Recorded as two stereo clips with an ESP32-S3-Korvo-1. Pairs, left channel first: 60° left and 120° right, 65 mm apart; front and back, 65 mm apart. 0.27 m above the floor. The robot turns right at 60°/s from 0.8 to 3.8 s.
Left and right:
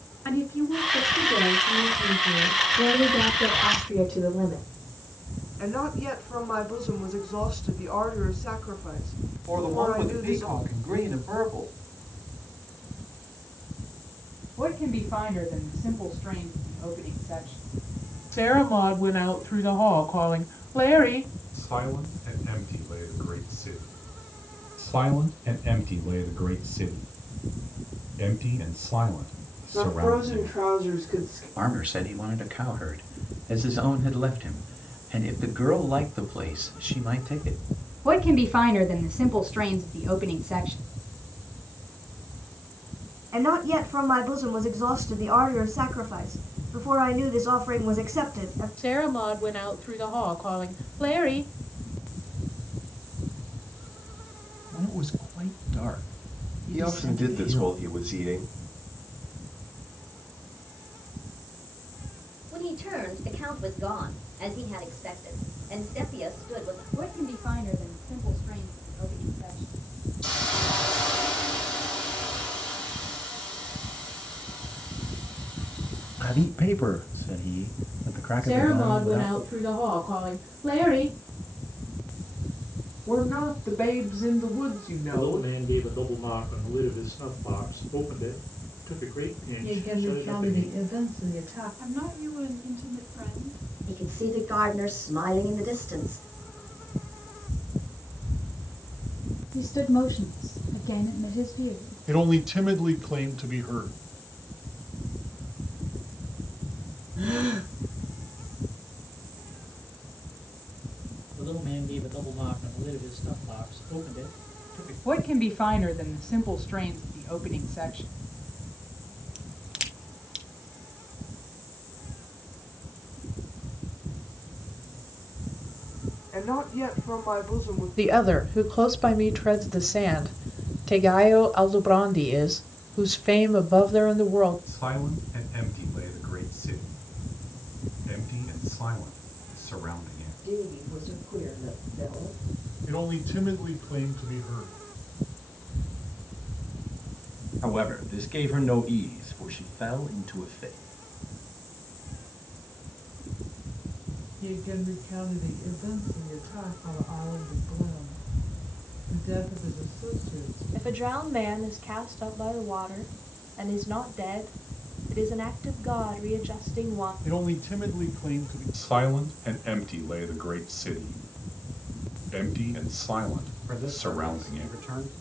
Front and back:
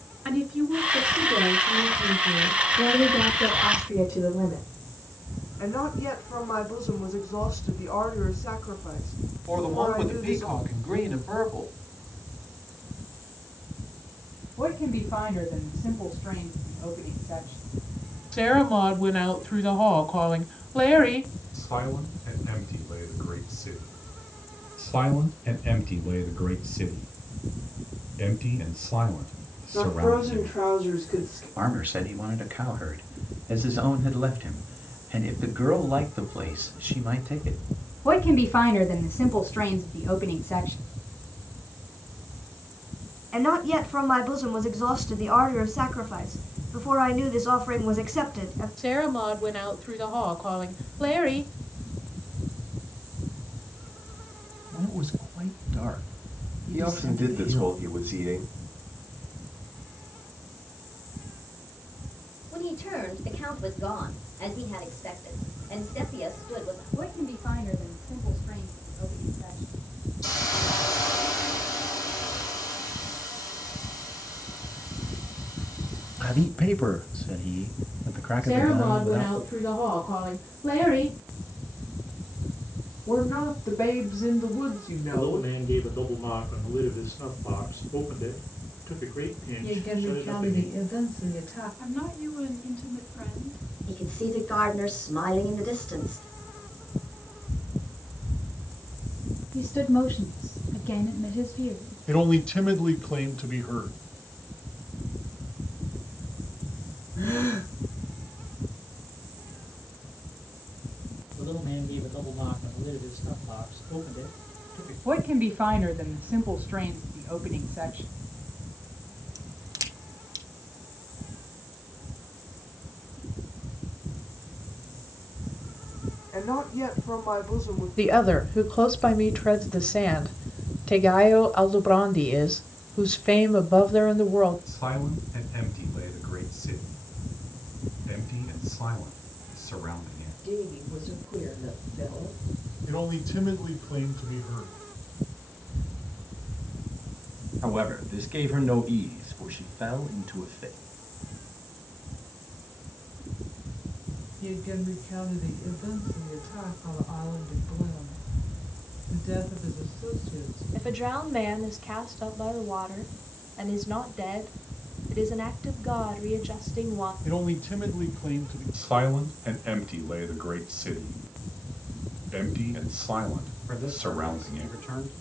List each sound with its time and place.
0.2 s a woman speaking: 115° left, 3 m; by 2.6 s 135° right, 3 m
2.7 s a woman speaking: 85° right, 3.5 m; by 4.7 s 20° right, 3.5 m
5.6 s a woman speaking: 20° right, 2.5 m
9.5 s a man speaking: 80° right, 2.5 m
14.6 s a woman speaking: 25° right, 2 m
18.3 s a woman speaking: 70° left, 1.3 m
21.5 s a man speaking: 20° left, 3 m
24.8 s a man speaking: 70° right, 6 m
29.7 s a woman speaking: 55° right, 4.5 m
31.6 s a man speaking: 160° right, 1.5 m
38.0 s a woman speaking: 45° right, 2.5 m
43.3 s a woman speaking: 95° right, 2.5 m
48.8 s a woman speaking: 80° left, 0.9 m
54.7 s a man speaking: 135° left, 1.5 m
56.7 s a man speaking: 175° right, 1.4 m
62.5 s a woman speaking: 45° right, 5.5 m
67.0 s a woman speaking: 30° right, 6.5 m
70.2 s a hiss: 15° right, 3.5 m
76.2 s a man speaking: 60° left, 1.1 m
78.4 s a woman speaking: 40° right, 3.5 m
83.1 s a woman speaking: 5° right, 2.5 m
85.1 s a man speaking: 35° left, 2.5 m
89.6 s a woman speaking: 65° right, 4 m
91.8 s a woman speaking: 65° right, 3 m
93.9 s a woman speaking: 65° right, 4.5 m
99.5 s a woman speaking: 55° left, 2.5 m
102.1 s a man speaking: 45° right, 1.3 m
107.2 s a gasp: 50° right, 2.5 m
111.4 s a man speaking: 30° right, 4 m
115.0 s a woman speaking: 135° left, 1.4 m
119.3 s a crack: 160° left, 1.0 m
126.3 s a woman speaking: 15° left, 1.8 m
128.0 s a woman speaking: 35° right, 0.9 m
134.7 s a man speaking: 10° left, 3 m
140.4 s a woman speaking: 65° right, 5.5 m
142.9 s a man speaking: straight ahead, 3 m
147.6 s a man speaking: 125° left, 1.4 m
154.4 s a woman speaking: 65° right, 3.5 m
160.7 s a woman speaking: 100° right, 1.4 m
167.2 s a man speaking: 40° left, 1.3 m
168.7 s a man speaking: 145° left, 1.5 m
173.7 s a man speaking: 55° right, 3 m